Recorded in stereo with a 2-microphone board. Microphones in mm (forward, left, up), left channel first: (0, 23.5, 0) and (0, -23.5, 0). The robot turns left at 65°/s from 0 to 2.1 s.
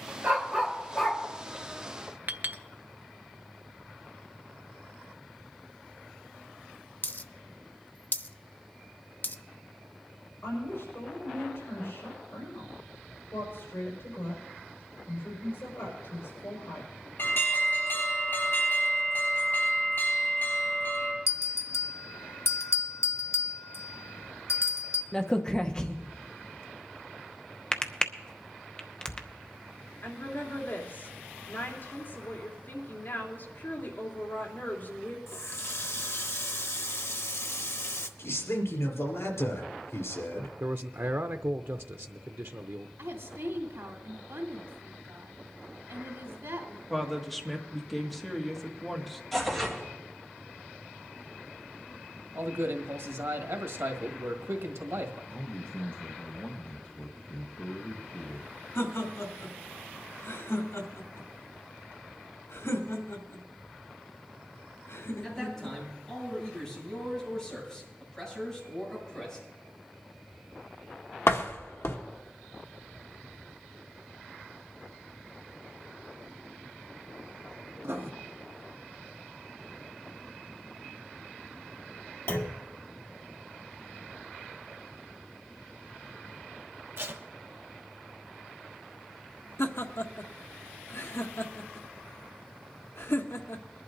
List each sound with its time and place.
0.2 s a dog barking: 40° right (ahead or behind), 2 m; by 1.2 s 20° left (ahead or behind), 2 m
2.3 s a clink: 40° right (ahead or behind), 0.6 m
7.0 s a dropped coin: 45° left (ahead or behind), 0.6 m
10.4 s a woman speaking: 65° left (ahead or behind), 5.5 m
17.2 s an alarm: 50° left (ahead or behind), 6 m
21.3 s a bell: 85° left, 1.0 m
25.1 s a crack: 20° left (ahead or behind), 0.9 m
30.0 s a woman speaking: 55° left (ahead or behind), 3 m
35.3 s a running tap: 75° left (ahead or behind), 0.9 m
38.2 s a man speaking: 80° left, 3.5 m
40.6 s a man speaking: 60° right (ahead or behind), 0.5 m
43.0 s a woman speaking: 75° right (ahead or behind), 2.5 m
46.9 s a woman speaking: 5° left (ahead or behind), 1.9 m
49.3 s tearing paper: 5° left (ahead or behind), 3 m
52.4 s a man speaking: 75° right (ahead or behind), 1.6 m
55.3 s a man speaking: 35° left (ahead or behind), 1.1 m
58.8 s laughter: 90° left, 3 m
65.2 s a man speaking: 15° left (ahead or behind), 7.5 m
71.3 s a door slam: 70° left (ahead or behind), 1.2 m
77.8 s writing: 80° right, 2.5 m
82.3 s a clunk: 65° left (ahead or behind), 1.6 m
87.0 s tape being pulled: 60° right (ahead or behind), 1.1 m
89.6 s laughter: 65° left (ahead or behind), 1.0 m